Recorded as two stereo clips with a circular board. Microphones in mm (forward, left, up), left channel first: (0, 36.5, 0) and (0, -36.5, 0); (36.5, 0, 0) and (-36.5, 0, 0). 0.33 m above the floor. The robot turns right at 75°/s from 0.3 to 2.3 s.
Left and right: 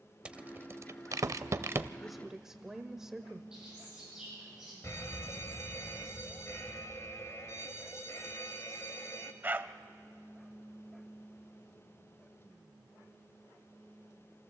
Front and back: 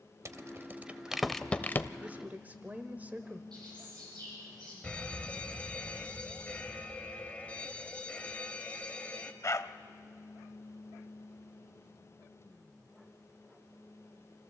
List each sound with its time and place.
0.2 s a rattle: 160° right, 0.6 m; by 1.9 s 40° right, 0.6 m
2.0 s a woman speaking: 175° left, 0.9 m; by 3.4 s 165° right, 0.9 m
3.5 s a bird: 170° right, 10 m
4.8 s an alarm: 65° left, 1.3 m
9.4 s a dog barking: 35° right, 0.6 m